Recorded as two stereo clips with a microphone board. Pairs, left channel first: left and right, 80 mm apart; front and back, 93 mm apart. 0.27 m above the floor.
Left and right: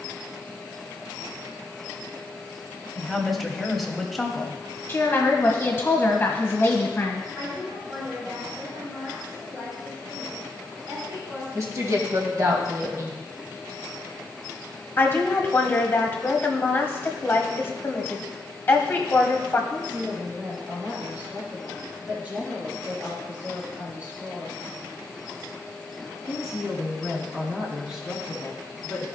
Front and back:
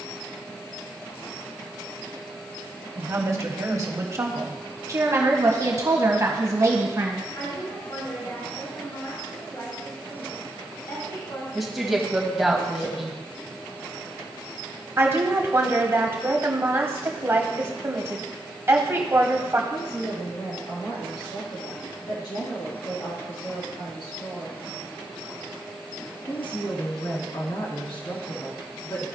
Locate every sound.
3.0 s a woman speaking: straight behind, 1.1 m
4.9 s a woman speaking: 140° left, 1.5 m
7.3 s a woman speaking: 35° right, 4 m
11.6 s a woman speaking: 90° right, 1.6 m
15.0 s a woman speaking: 135° left, 1.2 m
19.7 s a woman speaking: 20° right, 4 m
26.3 s a woman speaking: 5° right, 2 m